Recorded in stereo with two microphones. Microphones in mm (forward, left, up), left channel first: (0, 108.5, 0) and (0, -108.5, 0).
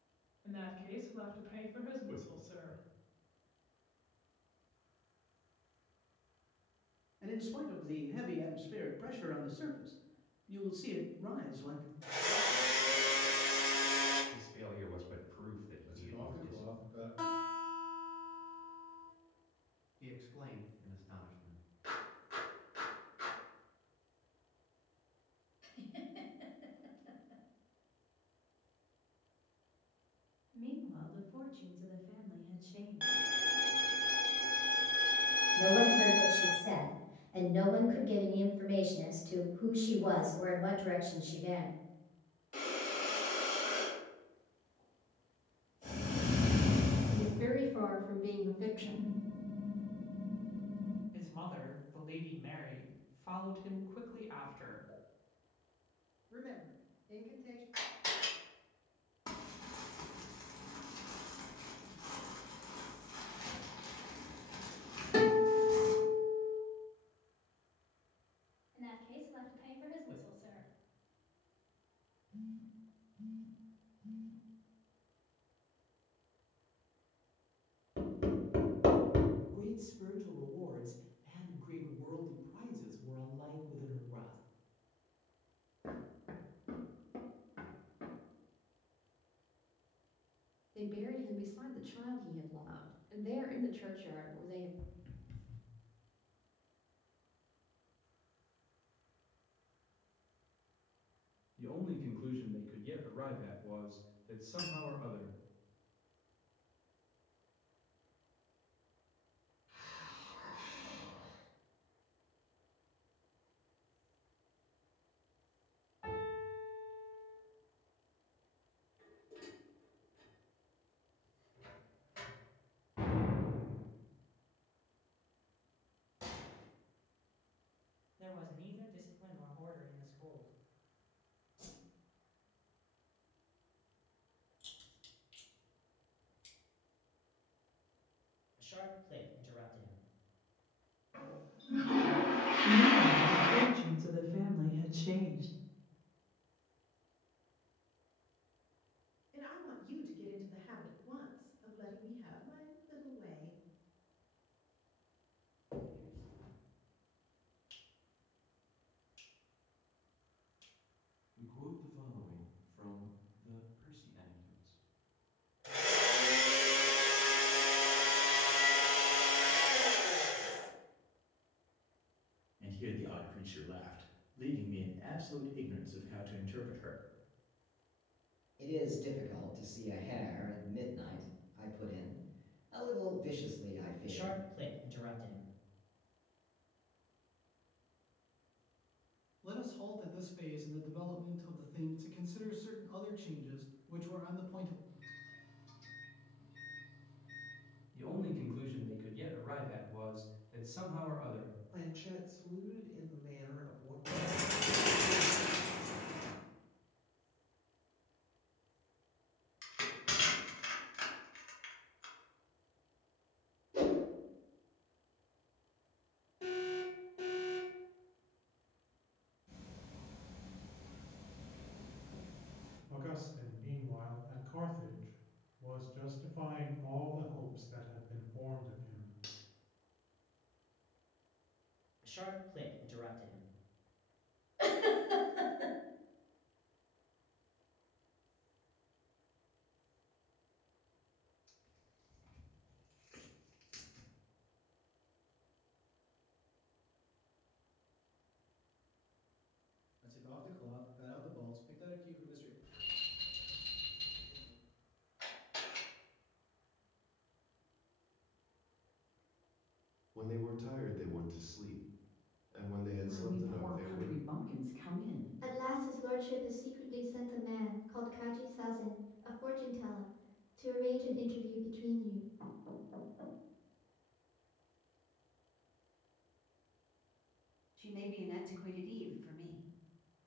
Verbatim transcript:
In that case, he'll have to pay for his whistle, sir. And in spite of the heavy atmospheric pressure on the surface, you'll see it rise like... His failure was but proof that he needed more discipline. He exclaimed in astonishment. Meanwhile, the fortunes of the family had changed. No one heard what she said, and no one could get any information as to who she was or in what direction she ran. It is very far from being a fiction. His mother, the Lady Mary, followed him quickly after. Remember, incantation... In that case, he'll have to pay for his whistle, sir. Great spiritual rewards and great worldly prizes were alike within her grasp. They buried him beside the child he had loved, and there in the churchyard where they had... The only conclusion they could yet arrive at was that somehow or other there was neither discipline nor order in the school. A sharp click interrupted him. Meanwhile, the fortunes of the family had changed. And I want you to get into the habit at once of letting me have my little way. We quote the following from the Percy Anecdotes. And here the odd creature laughed, leaving me in absolute ignorance of how to interpret her. It is difficult to see a hare at midnight, I put in. A little viciously, I fear. A sharp click interrupted him. Let us halt at this phase in the development of the theme to consider certain other changes which were on the point of... The only conclusion they could yet arrive at was that somehow or other... Planchet saluted in the manner of one... Augustine, meanwhile, at Carthage, was justifying all the hopes that had been formed of him. A sharp click interrupted him. I took off the cloth, got out the balls, picked out a key from Mister When they were tired, they went to sleep. And when they had Where slept we enough, poor they country would... bumpkins come in. At last his lordship has secretly sent a man, called Kaji Sazin, a fortune-teller, to arrange an interview between you. She may be an antiquated Eve for me.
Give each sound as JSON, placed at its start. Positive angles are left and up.
{"t": 0.4, "sound": "a woman speaking", "side_deg": 35, "distance_m": 1.9}
{"t": 7.2, "sound": "a man speaking", "side_deg": 0, "distance_m": 0.8}
{"t": 12.0, "sound": "a blender", "side_deg": 50, "distance_m": 1.7}
{"t": 14.3, "sound": "a man speaking", "side_deg": 40, "distance_m": 1.7}
{"t": 15.9, "sound": "a man speaking", "side_deg": -25, "distance_m": 0.8}
{"t": 17.2, "sound": "a guitar", "side_deg": 5, "distance_m": 1.4}
{"t": 20.0, "sound": "a man speaking", "side_deg": 55, "distance_m": 1.9}
{"t": 21.8, "sound": "a clap", "side_deg": 65, "distance_m": 1.6}
{"t": 25.6, "sound": "a giggle", "side_deg": 40, "distance_m": 0.7}
{"t": 30.5, "sound": "a woman speaking", "side_deg": 35, "distance_m": 1.2}
{"t": 33.0, "sound": "a violin", "side_deg": -5, "distance_m": 0.6}
{"t": 35.6, "sound": "a woman speaking", "side_deg": 10, "distance_m": 1.6}
{"t": 42.5, "sound": "breathing", "side_deg": 35, "distance_m": 0.8}
{"t": 47.1, "sound": "a woman speaking", "side_deg": 50, "distance_m": 1.8}
{"t": 48.8, "sound": "typing on a keyboard", "side_deg": 5, "distance_m": 1.6}
{"t": 51.1, "sound": "a woman speaking", "side_deg": 15, "distance_m": 0.8}
{"t": 54.9, "sound": "a pop", "side_deg": 50, "distance_m": 1.8}
{"t": 56.3, "sound": "a woman speaking", "side_deg": -5, "distance_m": 0.8}
{"t": 57.7, "sound": "a camera shutter", "side_deg": 15, "distance_m": 1.4}
{"t": 59.3, "sound": "crumpling", "side_deg": 20, "distance_m": 0.6}
{"t": 65.1, "sound": "a guitar", "side_deg": -15, "distance_m": 1.4}
{"t": 68.7, "sound": "a woman speaking", "side_deg": 40, "distance_m": 1.9}
{"t": 72.3, "sound": "a phone buzzing", "side_deg": -35, "distance_m": 0.7}
{"t": 78.0, "sound": "hammering", "side_deg": -65, "distance_m": 0.7}
{"t": 79.5, "sound": "a woman speaking", "side_deg": 35, "distance_m": 0.9}
{"t": 85.8, "sound": "footsteps", "side_deg": 5, "distance_m": 1.0}
{"t": 90.8, "sound": "a woman speaking", "side_deg": 0, "distance_m": 0.8}
{"t": 94.8, "sound": "footsteps", "side_deg": 35, "distance_m": 0.5}
{"t": 101.6, "sound": "a man speaking", "side_deg": 35, "distance_m": 1.2}
{"t": 104.6, "sound": "tapping", "side_deg": 25, "distance_m": 1.5}
{"t": 109.7, "sound": "a hiss", "side_deg": 40, "distance_m": 1.9}
{"t": 116.0, "sound": "a piano", "side_deg": 15, "distance_m": 1.4}
{"t": 119.0, "sound": "dishes clattering", "side_deg": 40, "distance_m": 1.2}
{"t": 123.0, "sound": "an explosion", "side_deg": 20, "distance_m": 1.3}
{"t": 126.2, "sound": "a gunshot", "side_deg": -15, "distance_m": 0.7}
{"t": 128.2, "sound": "a man speaking", "side_deg": -25, "distance_m": 1.0}
{"t": 131.6, "sound": "a whoosh", "side_deg": 20, "distance_m": 0.8}
{"t": 134.6, "sound": "a crack", "side_deg": 30, "distance_m": 1.2}
{"t": 138.6, "sound": "a man speaking", "side_deg": 35, "distance_m": 1.0}
{"t": 141.1, "sound": "a toilet flushing", "side_deg": 55, "distance_m": 1.3}
{"t": 142.6, "sound": "a woman speaking", "side_deg": -15, "distance_m": 1.0}
{"t": 149.3, "sound": "a woman speaking", "side_deg": 45, "distance_m": 1.5}
{"t": 155.7, "sound": "a finger snap", "side_deg": 15, "distance_m": 1.1}
{"t": 161.4, "sound": "a man speaking", "side_deg": 50, "distance_m": 1.3}
{"t": 165.6, "sound": "a blender", "side_deg": -70, "distance_m": 0.7}
{"t": 172.6, "sound": "a man speaking", "side_deg": -10, "distance_m": 0.8}
{"t": 178.6, "sound": "a man speaking", "side_deg": -30, "distance_m": 0.9}
{"t": 184.0, "sound": "a man speaking", "side_deg": 35, "distance_m": 1.0}
{"t": 189.4, "sound": "a man speaking", "side_deg": 10, "distance_m": 1.9}
{"t": 194.9, "sound": "a microwave", "side_deg": 10, "distance_m": 1.6}
{"t": 197.9, "sound": "a man speaking", "side_deg": 5, "distance_m": 1.3}
{"t": 201.7, "sound": "a woman speaking", "side_deg": -15, "distance_m": 0.9}
{"t": 204.1, "sound": "a bird", "side_deg": -30, "distance_m": 0.9}
{"t": 209.6, "sound": "crushing", "side_deg": 70, "distance_m": 0.8}
{"t": 213.7, "sound": "a whoosh", "side_deg": -40, "distance_m": 0.7}
{"t": 216.4, "sound": "an alarm", "side_deg": 30, "distance_m": 1.2}
{"t": 219.5, "sound": "ticking", "side_deg": 50, "distance_m": 0.8}
{"t": 222.9, "sound": "a man speaking", "side_deg": -45, "distance_m": 1.0}
{"t": 229.2, "sound": "cutlery clinking", "side_deg": 45, "distance_m": 0.6}
{"t": 232.0, "sound": "a man speaking", "side_deg": 5, "distance_m": 0.9}
{"t": 234.6, "sound": "a giggle", "side_deg": 45, "distance_m": 1.7}
{"t": 241.5, "sound": "tearing paper", "side_deg": 5, "distance_m": 1.0}
{"t": 250.0, "sound": "a man speaking", "side_deg": 25, "distance_m": 0.9}
{"t": 252.6, "sound": "a rattle", "side_deg": 45, "distance_m": 1.8}
{"t": 255.2, "sound": "a camera shutter", "side_deg": 55, "distance_m": 1.6}
{"t": 260.1, "sound": "a man speaking", "side_deg": -5, "distance_m": 0.8}
{"t": 263.1, "sound": "a woman speaking", "side_deg": -15, "distance_m": 1.1}
{"t": 265.4, "sound": "a woman speaking", "side_deg": 20, "distance_m": 1.3}
{"t": 272.4, "sound": "knocking", "side_deg": 55, "distance_m": 1.8}
{"t": 277.8, "sound": "a woman speaking", "side_deg": 20, "distance_m": 1.2}